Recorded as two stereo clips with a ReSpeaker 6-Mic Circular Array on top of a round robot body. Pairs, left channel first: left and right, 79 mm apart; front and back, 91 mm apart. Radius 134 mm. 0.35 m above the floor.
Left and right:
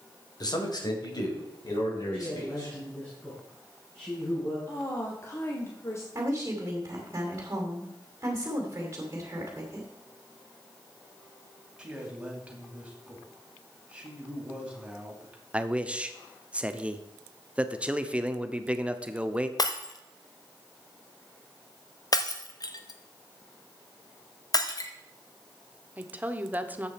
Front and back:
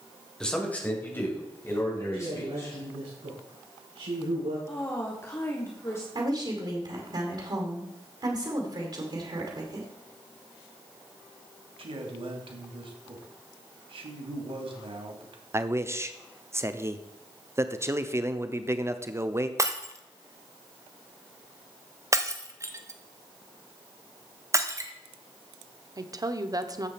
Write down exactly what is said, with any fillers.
To some extent you do, in ordinary speech. This book. She who, uh... Oh, kind person. I wish you'd leave that gun at home. I'm so afraid you'll get hurt with it. She had lent him this book. She who was now... I wish, said he, that the chilly feeling would be big enough to go wait... I tell you, that's not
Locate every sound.
0.4 s a man speaking: 80° left, 2.5 m; by 2.7 s 55° left, 5.5 m
2.1 s a man speaking: 165° left, 5 m
4.7 s a woman speaking: 50° left, 1.7 m
6.2 s a woman speaking: 150° right, 2.5 m
11.8 s a man speaking: 165° right, 2.5 m
15.5 s a man speaking: 150° right, 1.0 m
19.6 s breaking glass: 125° left, 1.0 m
26.0 s a woman speaking: 150° right, 1.1 m